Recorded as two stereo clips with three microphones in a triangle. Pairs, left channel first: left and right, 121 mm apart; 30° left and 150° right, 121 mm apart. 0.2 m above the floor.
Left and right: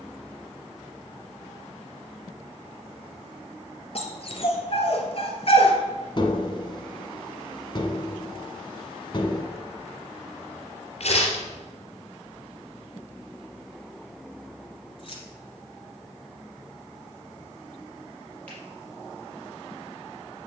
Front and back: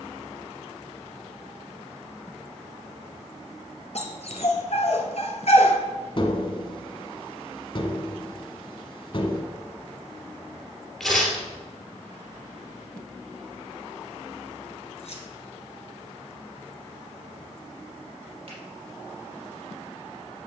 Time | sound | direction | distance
4.0 | a dog barking | 55° left | 1.4 m
6.2 | tapping | 55° left | 1.1 m
11.0 | tearing paper | 120° left | 2.5 m
15.0 | keys jangling | 50° left | 2.5 m
18.5 | a finger snap | 170° left | 5 m